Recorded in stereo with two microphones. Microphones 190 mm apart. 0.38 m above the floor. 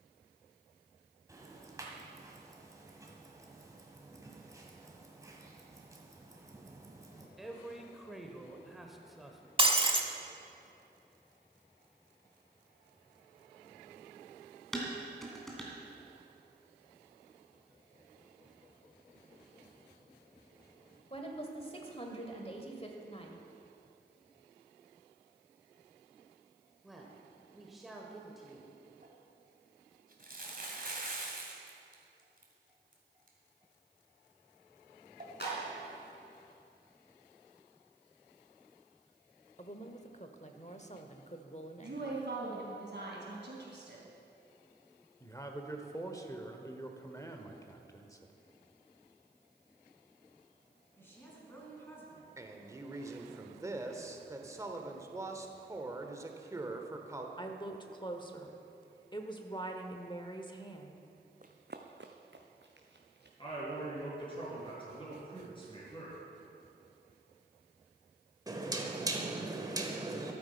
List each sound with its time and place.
1.3 s ticking: 15° right (ahead or behind), 1.8 m
7.4 s a man speaking: centre (ahead or behind), 1.1 m
9.6 s breaking glass: 30° right (ahead or behind), 1.0 m
14.7 s dishes clattering: centre (ahead or behind), 2.5 m
21.1 s a woman speaking: 30° left (ahead or behind), 1.6 m
26.8 s a woman speaking: centre (ahead or behind), 1.4 m
29.0 s crumpling: 50° right (ahead or behind), 2.5 m
35.4 s a clap: 65° left (ahead or behind), 3.5 m
39.6 s a woman speaking: 35° left (ahead or behind), 0.9 m
41.8 s a woman speaking: 70° right (ahead or behind), 4 m
45.2 s a man speaking: 15° left (ahead or behind), 1.1 m
51.0 s a woman speaking: 10° left (ahead or behind), 4 m
52.4 s a man speaking: 15° right (ahead or behind), 1.1 m
57.4 s a woman speaking: 25° left (ahead or behind), 1.0 m
61.4 s running footsteps: 45° right (ahead or behind), 1.3 m; by 63.4 s 60° right (ahead or behind), 3 m
63.4 s a man speaking: 25° left (ahead or behind), 5.5 m
68.5 s knocking: 20° right (ahead or behind), 1.3 m